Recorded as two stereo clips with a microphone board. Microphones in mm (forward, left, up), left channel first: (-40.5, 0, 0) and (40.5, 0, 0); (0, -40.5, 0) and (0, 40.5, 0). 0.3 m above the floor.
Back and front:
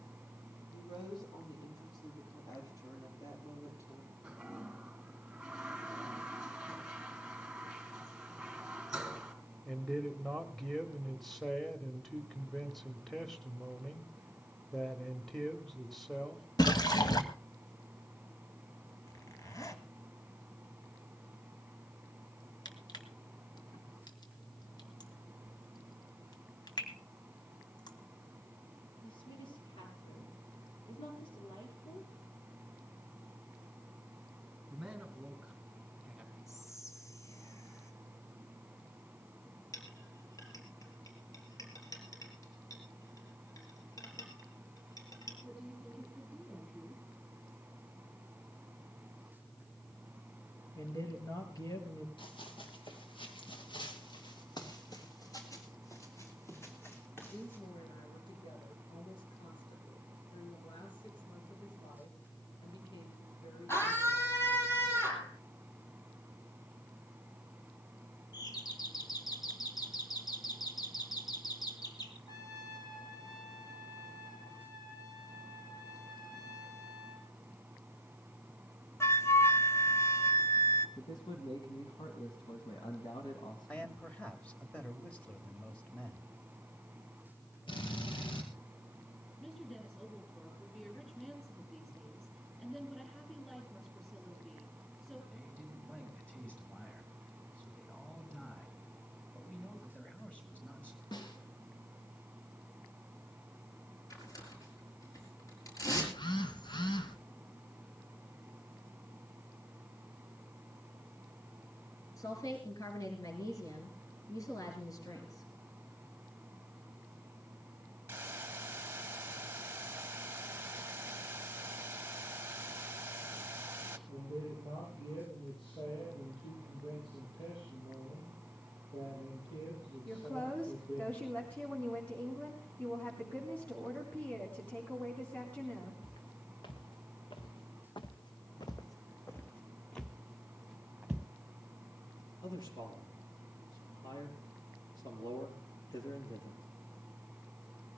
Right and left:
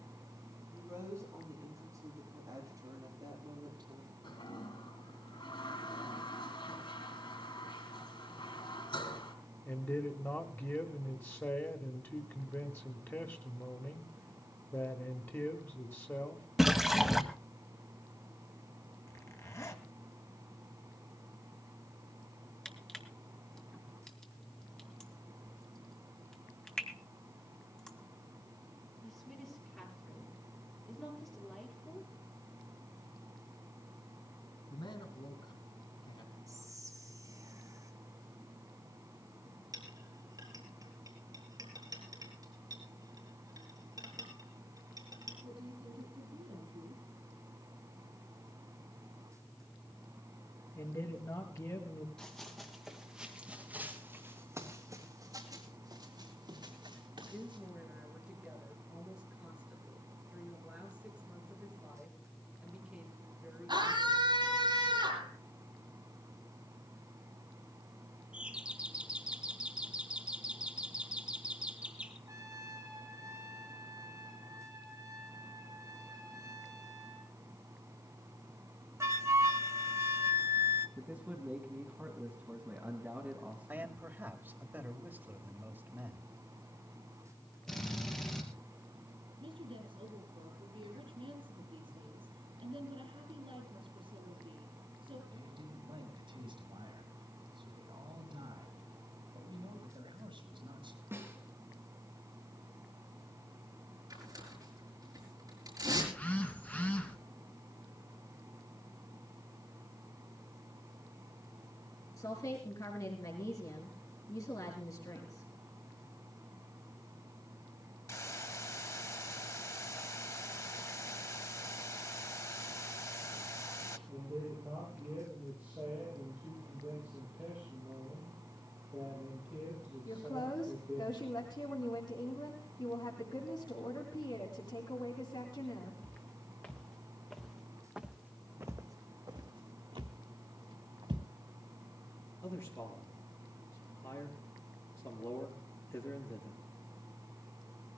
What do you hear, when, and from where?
0.7 s a woman speaking: 150° left, 9.5 m; by 4.1 s 125° left, 8.5 m
4.2 s a toilet flushing: 80° right, 3.5 m
9.7 s a man speaking: 95° right, 1.3 m
16.6 s a splash: 175° left, 1.5 m
19.1 s a zipper: 140° right, 1.7 m
22.6 s crushing: 170° right, 2.0 m
29.0 s a woman speaking: 175° right, 8 m
34.7 s a man speaking: 85° right, 3.5 m
36.5 s whispering: 130° left, 2.5 m
39.7 s a clink: 135° left, 4 m
45.4 s a woman speaking: 100° left, 8 m
50.8 s a man speaking: 140° right, 4.5 m
52.2 s running footsteps: 170° right, 3.5 m; by 57.6 s 115° left, 5.5 m
57.3 s a woman speaking: 170° left, 5 m
63.7 s a scream: 120° left, 8.5 m
68.3 s a doorbell: 165° left, 2.5 m
72.3 s a trumpet: 140° left, 4.5 m
79.0 s a flute: 135° left, 0.7 m
81.0 s a man speaking: 160° left, 2 m
83.7 s a man speaking: 125° left, 1.3 m
87.7 s a drill: 175° right, 4 m
89.4 s a woman speaking: 95° left, 9 m
95.3 s a man speaking: 105° left, 5.5 m
101.1 s a snare drum: 150° left, 4.5 m
104.1 s tearing paper: 135° left, 7 m
106.0 s a phone buzzing: 160° right, 1.9 m
112.2 s a woman speaking: 135° right, 5 m
118.1 s a hiss: 60° right, 1.3 m
124.1 s a man speaking: 160° left, 7.5 m
130.1 s a woman speaking: 110° right, 3 m
136.0 s footsteps: 160° right, 2 m; by 141.3 s 80° left, 1.8 m
142.4 s a man speaking: 145° right, 6 m